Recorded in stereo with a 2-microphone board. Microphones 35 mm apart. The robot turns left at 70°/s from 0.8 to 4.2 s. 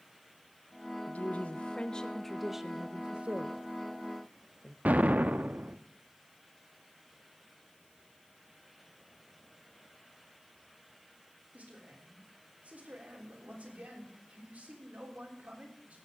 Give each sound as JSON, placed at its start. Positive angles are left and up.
{"t": 1.1, "sound": "a woman speaking", "side_deg": 45, "distance_m": 0.7}
{"t": 4.8, "sound": "an explosion", "side_deg": -45, "distance_m": 0.5}
{"t": 11.5, "sound": "a man speaking", "side_deg": -45, "distance_m": 3.5}